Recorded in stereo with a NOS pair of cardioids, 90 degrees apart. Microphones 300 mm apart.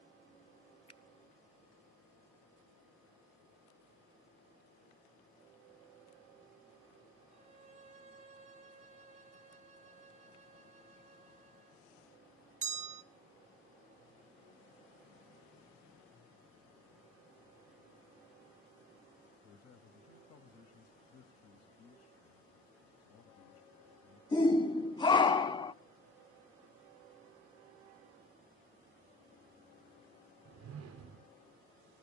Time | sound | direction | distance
0.9 | a finger snap | 20° left | 1.2 m
7.3 | a violin | 25° right | 0.6 m
12.6 | a bell | 25° right | 0.5 m
19.4 | a man speaking | 55° left | 1.2 m
24.3 | a shout | 15° left | 0.5 m
30.4 | a whoosh | 55° right | 0.6 m